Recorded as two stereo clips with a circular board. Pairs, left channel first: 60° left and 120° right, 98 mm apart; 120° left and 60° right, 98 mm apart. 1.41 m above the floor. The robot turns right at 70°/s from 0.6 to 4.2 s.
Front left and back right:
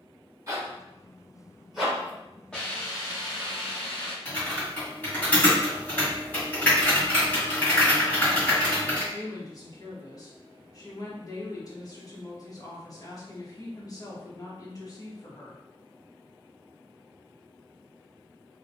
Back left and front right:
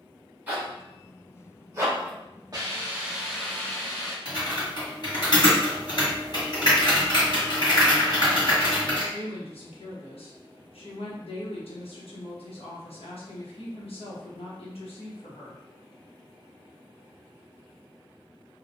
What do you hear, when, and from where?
0.5 s a zipper: 120° right, 1.2 m; by 2.2 s 5° right, 1.2 m
2.5 s a hiss: 20° right, 0.9 m; by 4.2 s 95° left, 0.9 m
4.2 s typing on a keyboard: 125° left, 1.7 m
9.1 s a woman speaking: 110° left, 1.0 m